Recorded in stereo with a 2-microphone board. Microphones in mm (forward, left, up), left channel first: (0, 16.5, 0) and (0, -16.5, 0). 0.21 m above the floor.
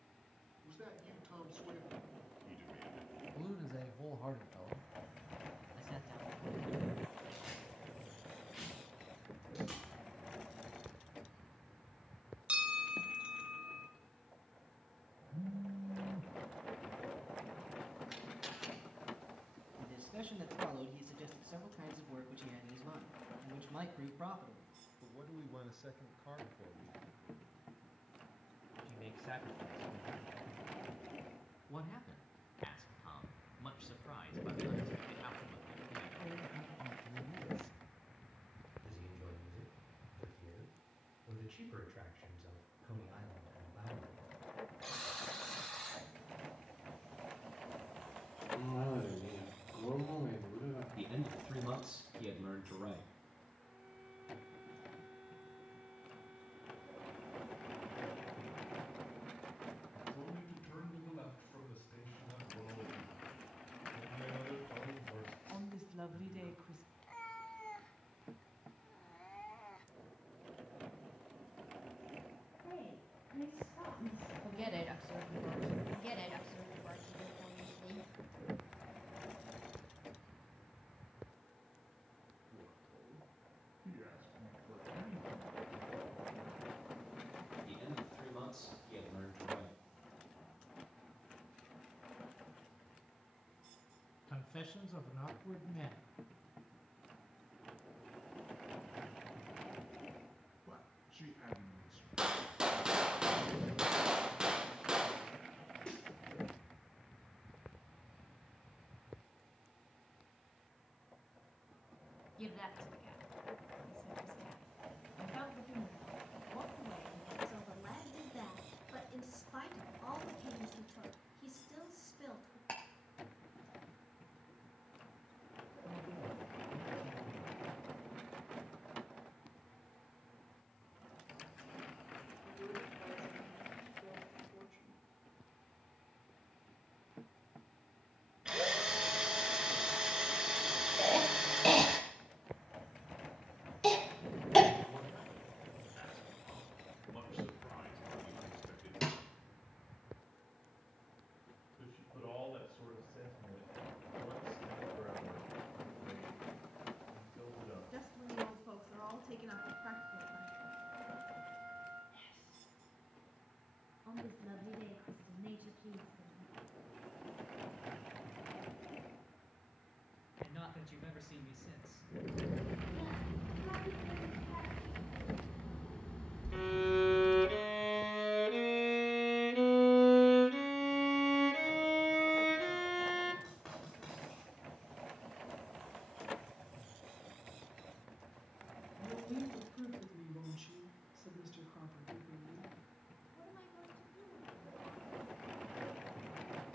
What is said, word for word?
Was that you, Tom Swift? He demanded. Balloon is a wholehearted fellow. I sat down. In the discussion that followed, he suggested several kinds of work which he had in his mind, and which might prove profitable. But what do we want a second car for? If you make sacrifice, what happened? What happened? Asked Tom, much surprised by the unexpected outcome of the affair. Does he enjoy music, the theater, or the cheaper attractions of Coney Island and Bowery? At the end of three months, he had learned to write. Told me to turn to the left from the station at one oh eight. On this lovely day, Chris. Hey, nice songs. Forget it, observed the barkeeper. Forget it, observed the barkeeper poignantly. What? He asked me for anything before we met. At the end of three months, he had learned to write. Confessions of an Awkward Man. But she hadn't explained. Give that to the cat, he said to his cat, and without looking round, walked away with it. So the lad did that, but in spite of all the pains he took, he still spilt. My God, where is my mother? Averted as an empty gulf of fortune. What happened? Asked Tom, much surprised by the unexpected turn. If she put all that sort of sentiment once and forever in a grave and filled it up. Just when the old folks are all taken up with practical life. Yes. On this lovely day, Crystal, nature pleases with me. And not that you've ever seen me since. Yes, happy thirtieth You'll leave the proof with me, won't you? Said Mister Cropper eagerly. What am I going to do with them, Pa?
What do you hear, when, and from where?
0.6 s a man speaking: 40° right (ahead or behind), 3 m; by 3.1 s 10° right (ahead or behind), 1.8 m
3.4 s a man speaking: 15° left (ahead or behind), 1.1 m
5.7 s a man speaking: 25° right (ahead or behind), 1.5 m
7.3 s tearing paper: centre (ahead or behind), 7.5 m
12.5 s a bell: 35° right (ahead or behind), 1.0 m
15.3 s a phone buzzing: 55° right (ahead or behind), 1.4 m
18.1 s a camera shutter: 10° right (ahead or behind), 3 m
19.8 s a man speaking: 45° right (ahead or behind), 2 m
25.0 s a man speaking: 10° right (ahead or behind), 1.0 m
28.9 s a man speaking: centre (ahead or behind), 1.2 m
31.7 s a man speaking: 30° left (ahead or behind), 1.5 m
36.2 s a woman speaking: 15° left (ahead or behind), 1.0 m
38.8 s a man speaking: 10° right (ahead or behind), 6 m
44.8 s a buzzer: 15° left (ahead or behind), 5 m
48.5 s a cough: 60° left (ahead or behind), 5.5 m
51.0 s a man speaking: 25° right (ahead or behind), 1.8 m
53.6 s a violin: 25° right (ahead or behind), 2.5 m
59.9 s a man speaking: 55° left (ahead or behind), 8 m
65.5 s a woman speaking: 30° right (ahead or behind), 1.5 m
67.0 s a cat meowing: 30° left (ahead or behind), 0.8 m
72.6 s a woman speaking: 60° left (ahead or behind), 5 m
74.4 s a woman speaking: 20° right (ahead or behind), 1.1 m
75.9 s a woman speaking: 35° left (ahead or behind), 1.7 m
82.5 s a man speaking: 60° right (ahead or behind), 3 m
87.7 s a man speaking: 15° left (ahead or behind), 8.5 m
94.3 s a man speaking: 25° left (ahead or behind), 1.6 m
100.7 s a man speaking: 5° right (ahead or behind), 2.5 m
102.2 s a gunshot: 25° right (ahead or behind), 1.2 m
105.9 s a snare drum: 30° left (ahead or behind), 9 m
112.4 s a woman speaking: 20° left (ahead or behind), 2.5 m
117.5 s a woman speaking: 5° left (ahead or behind), 2.5 m
122.7 s ticking: 50° left (ahead or behind), 2.5 m
125.8 s a man speaking: 50° right (ahead or behind), 4.5 m
132.4 s a woman speaking: 10° right (ahead or behind), 6 m
138.4 s a drill: 20° right (ahead or behind), 2 m
141.0 s a cough: 15° left (ahead or behind), 2.5 m
144.9 s a man speaking: 15° left (ahead or behind), 6.5 m
149.0 s a snare drum: 15° left (ahead or behind), 1.9 m
151.8 s a man speaking: 25° left (ahead or behind), 8 m
157.9 s a woman speaking: 25° right (ahead or behind), 2.5 m
159.5 s a flute: centre (ahead or behind), 6.5 m
162.1 s whispering: 45° left (ahead or behind), 3 m
164.1 s a woman speaking: 60° right (ahead or behind), 3 m
170.4 s a man speaking: 5° left (ahead or behind), 3 m
172.3 s a child speaking: 35° left (ahead or behind), 5.5 m
176.5 s a violin: centre (ahead or behind), 1.2 m
183.4 s writing: 15° left (ahead or behind), 8.5 m
189.0 s a woman speaking: 10° right (ahead or behind), 4.5 m
193.3 s a woman speaking: 55° left (ahead or behind), 2 m